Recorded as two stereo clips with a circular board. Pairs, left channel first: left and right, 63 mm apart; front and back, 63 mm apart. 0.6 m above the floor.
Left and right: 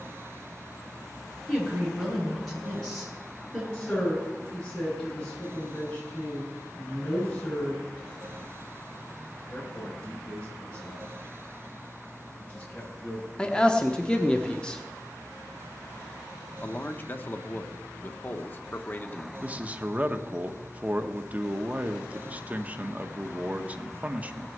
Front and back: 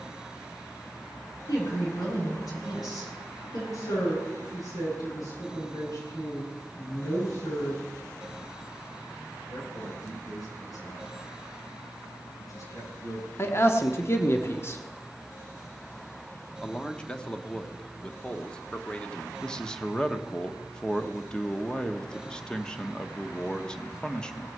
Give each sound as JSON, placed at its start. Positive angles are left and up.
{"t": 1.5, "sound": "a woman speaking", "azimuth_deg": 5, "distance_m": 7.0}
{"t": 3.7, "sound": "a woman speaking", "azimuth_deg": 10, "distance_m": 8.0}
{"t": 9.5, "sound": "a man speaking", "azimuth_deg": 20, "distance_m": 6.5}
{"t": 13.4, "sound": "a man speaking", "azimuth_deg": 20, "distance_m": 0.9}
{"t": 16.6, "sound": "a man speaking", "azimuth_deg": 60, "distance_m": 1.0}
{"t": 19.4, "sound": "a man speaking", "azimuth_deg": -60, "distance_m": 0.8}